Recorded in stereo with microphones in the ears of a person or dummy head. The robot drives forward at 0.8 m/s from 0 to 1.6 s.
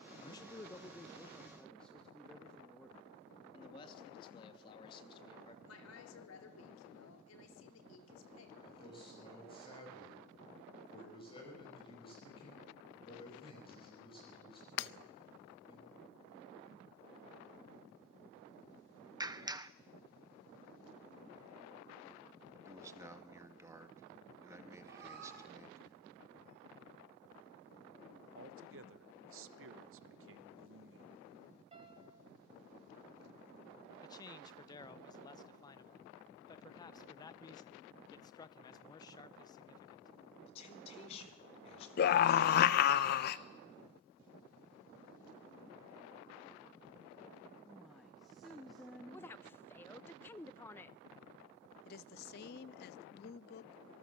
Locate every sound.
0.2 s a man speaking: 30° left (ahead or behind), 0.6 m; by 3.1 s 10° left (ahead or behind), 1.5 m
3.5 s a man speaking: 25° left (ahead or behind), 2.5 m
5.7 s a woman speaking: 85° left, 3.5 m
8.6 s a man speaking: 35° left (ahead or behind), 6 m
14.8 s breaking glass: 60° left (ahead or behind), 0.6 m
19.2 s a clap: 15° right (ahead or behind), 0.7 m
22.6 s a man speaking: 20° right (ahead or behind), 1.7 m
24.8 s a cat meowing: 50° right (ahead or behind), 4.5 m
28.4 s a man speaking: 60° right (ahead or behind), 1.3 m
31.7 s a piano: 30° right (ahead or behind), 3 m
34.0 s a man speaking: 25° left (ahead or behind), 0.6 m
40.5 s a woman speaking: 30° left (ahead or behind), 4 m
42.0 s a scream: 60° left (ahead or behind), 0.6 m
47.6 s a woman speaking: 5° right (ahead or behind), 1.8 m
49.1 s a woman speaking: 15° left (ahead or behind), 0.6 m
51.9 s a woman speaking: 50° left (ahead or behind), 0.6 m